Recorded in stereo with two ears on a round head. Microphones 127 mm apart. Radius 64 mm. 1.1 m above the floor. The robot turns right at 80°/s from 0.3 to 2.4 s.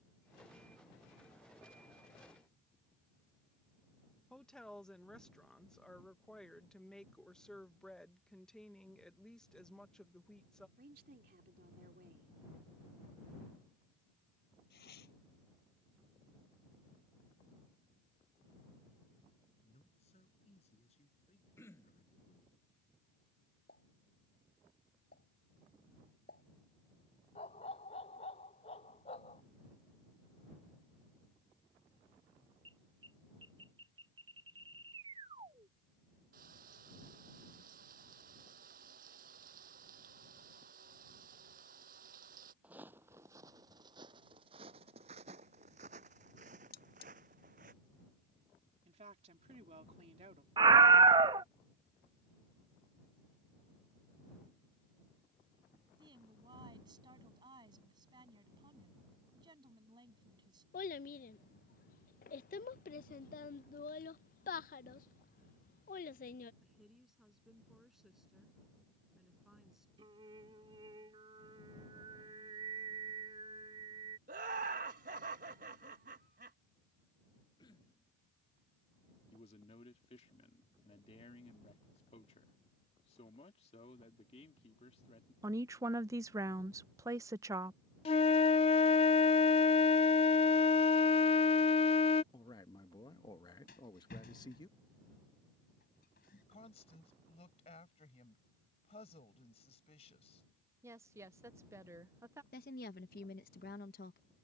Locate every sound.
4.3 s a woman speaking: 5° left (ahead or behind)
10.8 s a woman speaking: 65° right (ahead or behind)
14.7 s tearing paper: 75° left (ahead or behind)
19.6 s a man speaking: 45° left (ahead or behind)
21.6 s throat clearing: 20° left (ahead or behind)
23.7 s a pop: 80° left
27.4 s a dog barking: 40° left (ahead or behind)
32.6 s an alarm: 35° right (ahead or behind)
36.3 s frying: 60° right (ahead or behind)
42.6 s footsteps: 10° right (ahead or behind); by 47.7 s 60° right (ahead or behind)
46.7 s cutlery clinking: 70° left (ahead or behind)
48.9 s a woman speaking: 45° right (ahead or behind)
50.6 s a scream: 30° right (ahead or behind)
56.0 s a woman speaking: 30° right (ahead or behind)
60.7 s a child speaking: 65° left (ahead or behind)
66.6 s a woman speaking: 5° right (ahead or behind)
70.0 s singing: 35° right (ahead or behind)
74.3 s laughter: 65° right (ahead or behind)
77.6 s throat clearing: 30° left (ahead or behind)
79.3 s a man speaking: 45° left (ahead or behind)
85.4 s a woman speaking: 25° right (ahead or behind)
88.0 s a flute: 40° left (ahead or behind)
92.3 s a man speaking: 30° left (ahead or behind)
93.7 s a rattle: 80° left
96.5 s a woman speaking: 45° left (ahead or behind)
100.8 s a woman speaking: 20° right (ahead or behind)
102.5 s a woman speaking: 70° left (ahead or behind)